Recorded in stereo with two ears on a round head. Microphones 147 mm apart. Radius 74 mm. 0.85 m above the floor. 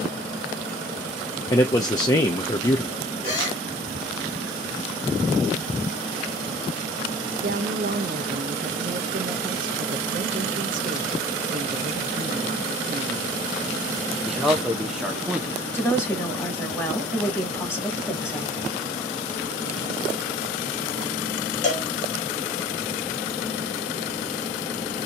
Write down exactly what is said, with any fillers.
And it was the same with her beauty. It should also be sharp-pointed. To those who know Arthur well, it would be impossible to think so.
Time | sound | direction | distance
1.5 | a man speaking | 25° left (ahead or behind) | 0.5 m
3.2 | a gasp | 70° left (ahead or behind) | 1.7 m
7.4 | a woman speaking | 50° right (ahead or behind) | 0.8 m
14.3 | a man speaking | 5° right (ahead or behind) | 0.7 m
15.7 | a woman speaking | 15° left (ahead or behind) | 1.6 m
21.6 | a cowbell | 45° left (ahead or behind) | 1.4 m